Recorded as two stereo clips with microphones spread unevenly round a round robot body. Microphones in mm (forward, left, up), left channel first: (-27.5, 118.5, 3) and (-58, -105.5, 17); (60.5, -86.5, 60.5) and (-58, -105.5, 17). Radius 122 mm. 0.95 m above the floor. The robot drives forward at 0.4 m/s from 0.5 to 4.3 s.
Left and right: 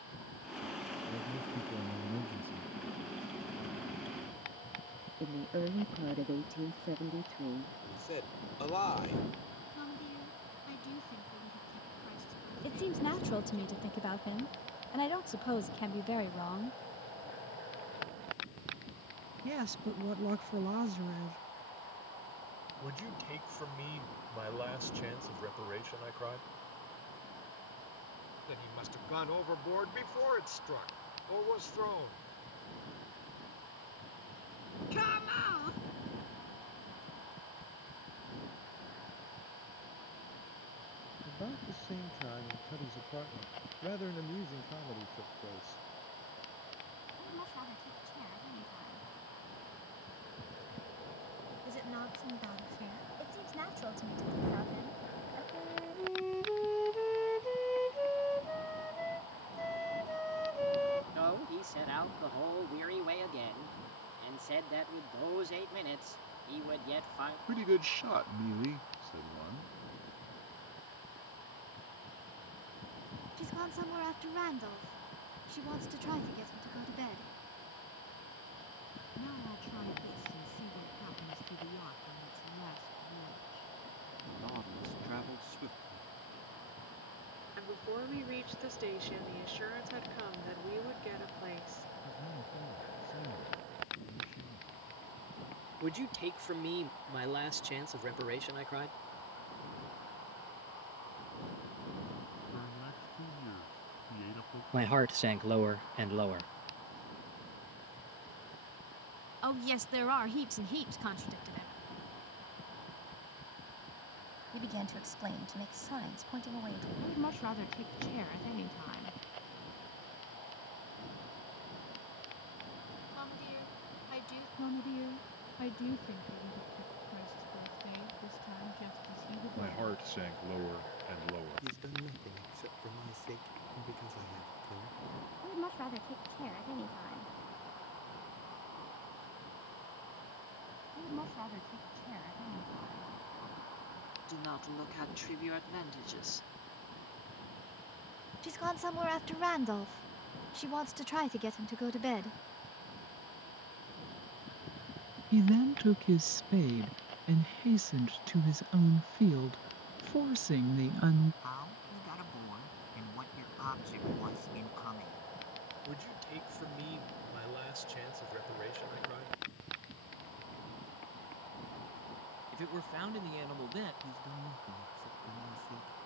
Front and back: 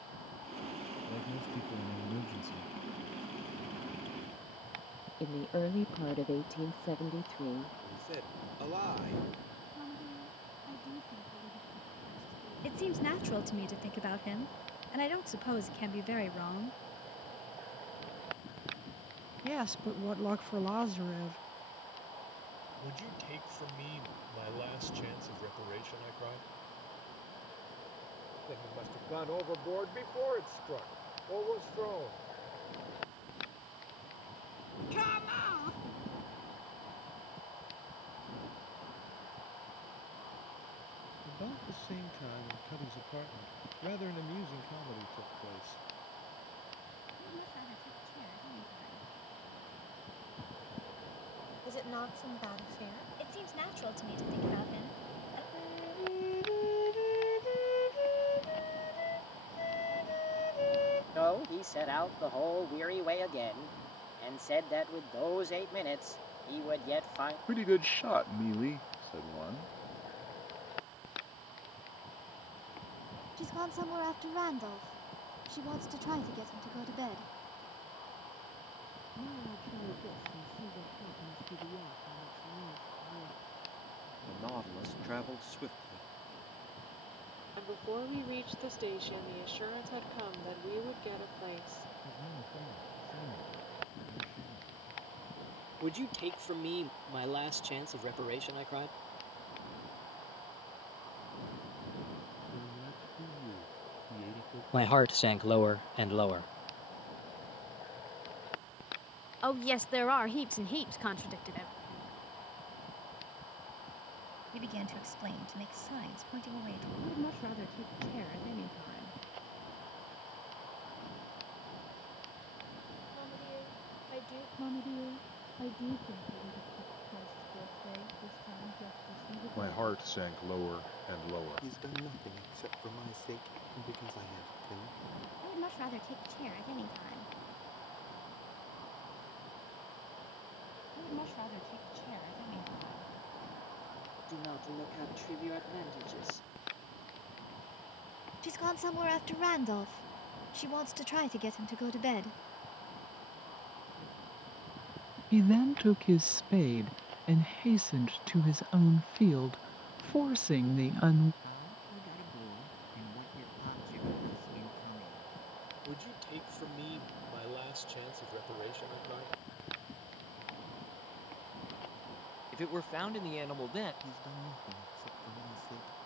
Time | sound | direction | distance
1.1 | a man speaking | 15° right | ?
5.2 | a woman speaking | 40° right | ?
7.8 | a man speaking | 145° left | ?
9.8 | a woman speaking | 115° left | ?
12.6 | a woman speaking | 20° left | ?
19.4 | a woman speaking | 120° right | ?
22.8 | a man speaking | 175° right | ?
28.5 | a woman speaking | 90° left | ?
34.9 | a shout | 25° left | ?
41.2 | a man speaking | 5° left | ?
47.2 | a woman speaking | 45° left | ?
51.6 | a woman speaking | 45° right | ?
53.2 | a woman speaking | 20° right | ?
55.5 | a flute | 10° right | ?
61.1 | a man speaking | 65° right | ?
67.5 | a man speaking | 70° right | ?
73.4 | a woman speaking | 115° right | ?
79.2 | a woman speaking | 75° left | ?
84.3 | a man speaking | 85° right | ?
87.6 | a woman speaking | 130° right | ?
92.0 | a man speaking | 45° left | ?
95.8 | a man speaking | 145° right | ?
102.5 | a man speaking | 60° left | ?
104.7 | a man speaking | 40° right | ?
109.4 | a woman speaking | 80° right | ?
114.5 | a woman speaking | 170° right | ?
117.0 | a woman speaking | 55° left | ?
123.1 | a woman speaking | 65° left | ?
124.6 | a woman speaking | 90° left | ?
129.6 | a man speaking | 60° right | ?
131.6 | a man speaking | 45° right | ?
135.4 | a woman speaking | straight ahead | ?
140.9 | a woman speaking | 15° right | ?
144.3 | a woman speaking | 70° left | ?
148.4 | a woman speaking | 5° right | ?
155.3 | a woman speaking | 110° right | ?
161.4 | a man speaking | 65° left | ?
165.8 | a man speaking | 130° right | ?
172.5 | a man speaking | 90° right | ?
174.0 | a man speaking | 45° right | ?